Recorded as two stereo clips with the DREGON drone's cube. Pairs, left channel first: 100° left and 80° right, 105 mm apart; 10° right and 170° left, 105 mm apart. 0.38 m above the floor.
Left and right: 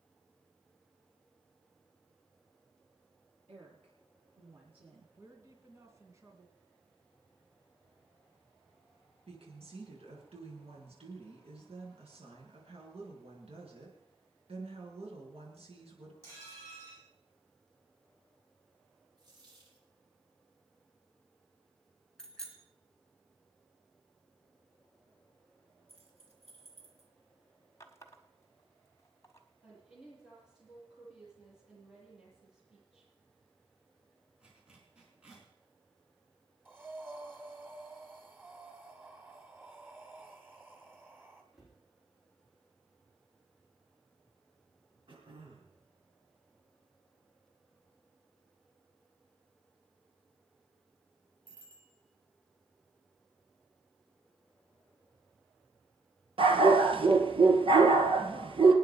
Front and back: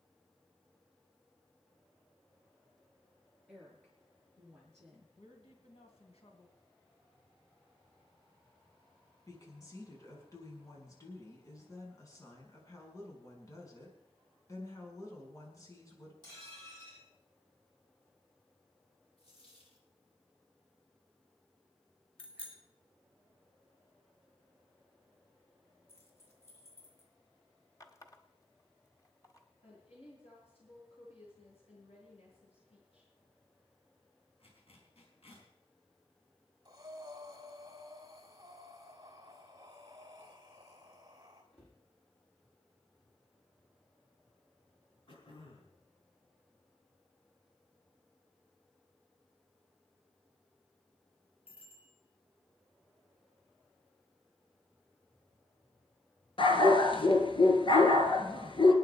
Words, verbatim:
Eric went in. We're deep enough in trouble. Be conceited of doing one's duty is then a sign of how little one does it, and how little one sees what... An inexhaustible copiousness and readiness of speech.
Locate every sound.
3.5 s a woman speaking: 100° right, 5.5 m
5.2 s a woman speaking: 20° right, 3 m
9.3 s a woman speaking: 70° right, 5 m
16.2 s dishes clattering: 35° left, 10 m
19.2 s a dropped coin: 30° right, 8 m
22.2 s a bicycle bell: 15° left, 3 m
25.9 s keys jangling: 75° right, 3.5 m
27.8 s a running tap: 40° left, 1.6 m
29.6 s a woman speaking: 5° left, 10 m
34.4 s a zipper: straight ahead, 4.5 m
36.6 s breathing: 150° right, 2.5 m
41.5 s a cupboard door: 5° left, 7 m
45.1 s throat clearing: 40° right, 7.5 m
51.5 s a bicycle bell: 40° right, 7 m
56.4 s a dog barking: 50° right, 1.9 m